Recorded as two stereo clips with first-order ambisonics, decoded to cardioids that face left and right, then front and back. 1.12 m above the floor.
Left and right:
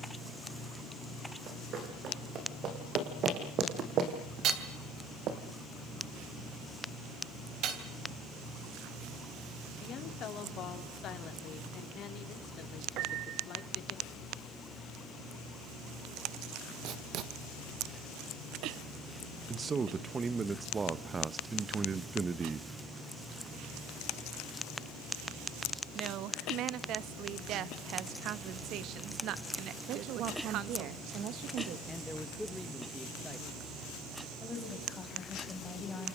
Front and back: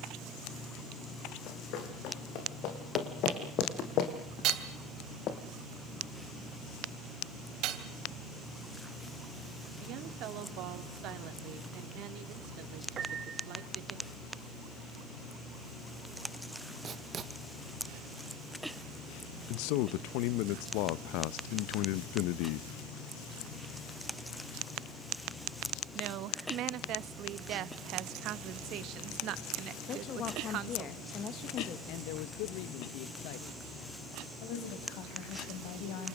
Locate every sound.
1.5 s running footsteps: 35° right, 5 m; by 5.4 s 45° right, 2.5 m
4.4 s hammering: 140° right, 3 m
9.8 s a woman speaking: 145° left, 3 m
13.0 s a piano: 125° right, 0.6 m
16.8 s writing: 120° right, 1.5 m
19.5 s a man speaking: 20° right, 0.8 m
25.9 s a woman speaking: 135° right, 1.0 m
29.9 s a woman speaking: 50° right, 1.6 m
31.9 s a man speaking: straight ahead, 0.8 m
34.4 s a woman speaking: 10° left, 6.5 m